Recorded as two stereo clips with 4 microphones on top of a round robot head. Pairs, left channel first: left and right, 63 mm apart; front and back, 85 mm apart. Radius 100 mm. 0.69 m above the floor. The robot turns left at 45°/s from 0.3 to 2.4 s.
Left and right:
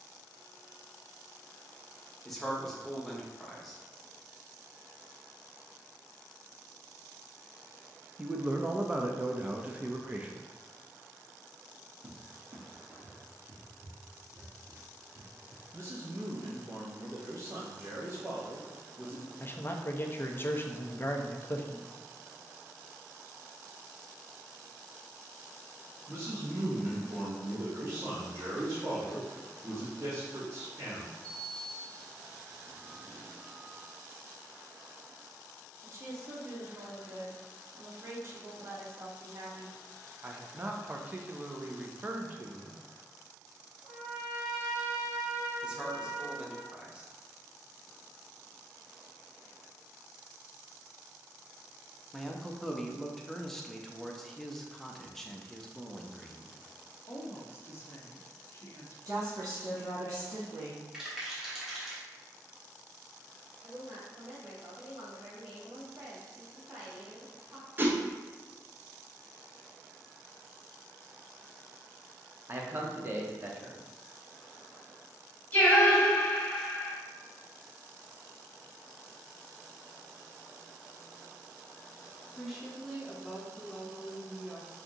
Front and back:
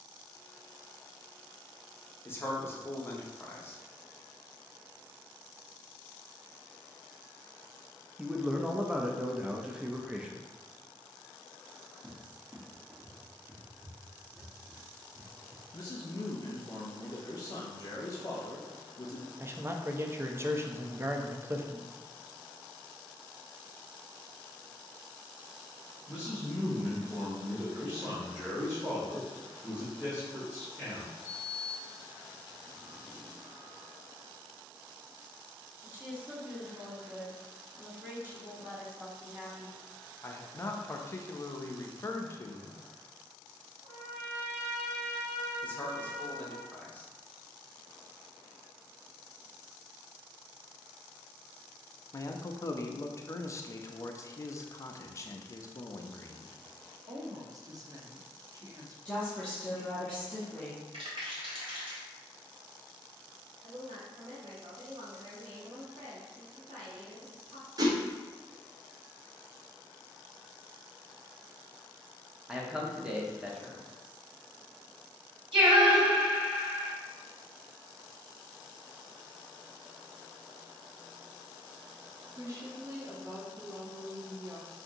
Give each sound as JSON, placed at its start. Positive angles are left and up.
{"t": 2.2, "sound": "a man speaking", "azimuth_deg": 15, "distance_m": 1.0}
{"t": 8.2, "sound": "a man speaking", "azimuth_deg": -120, "distance_m": 0.5}
{"t": 12.0, "sound": "a cupboard door", "azimuth_deg": -125, "distance_m": 0.9}
{"t": 15.7, "sound": "a man speaking", "azimuth_deg": -55, "distance_m": 0.9}
{"t": 19.4, "sound": "a man speaking", "azimuth_deg": 130, "distance_m": 0.6}
{"t": 26.1, "sound": "a man speaking", "azimuth_deg": -110, "distance_m": 1.4}
{"t": 31.2, "sound": "a sliding door", "azimuth_deg": -110, "distance_m": 1.5}
{"t": 35.8, "sound": "a woman speaking", "azimuth_deg": -120, "distance_m": 1.2}
{"t": 40.2, "sound": "a man speaking", "azimuth_deg": -45, "distance_m": 0.6}
{"t": 43.8, "sound": "a trumpet", "azimuth_deg": -105, "distance_m": 1.5}
{"t": 45.6, "sound": "a man speaking", "azimuth_deg": -40, "distance_m": 1.0}
{"t": 52.1, "sound": "a man speaking", "azimuth_deg": 10, "distance_m": 0.6}
{"t": 57.1, "sound": "a woman speaking", "azimuth_deg": 135, "distance_m": 1.0}
{"t": 59.0, "sound": "a woman speaking", "azimuth_deg": -90, "distance_m": 1.5}
{"t": 60.9, "sound": "a rattle", "azimuth_deg": -170, "distance_m": 1.4}
{"t": 63.6, "sound": "a woman speaking", "azimuth_deg": -140, "distance_m": 1.9}
{"t": 67.8, "sound": "a whoosh", "azimuth_deg": -145, "distance_m": 0.7}
{"t": 72.5, "sound": "a man speaking", "azimuth_deg": -110, "distance_m": 0.9}
{"t": 75.5, "sound": "singing", "azimuth_deg": 155, "distance_m": 1.5}
{"t": 82.4, "sound": "a woman speaking", "azimuth_deg": -175, "distance_m": 1.2}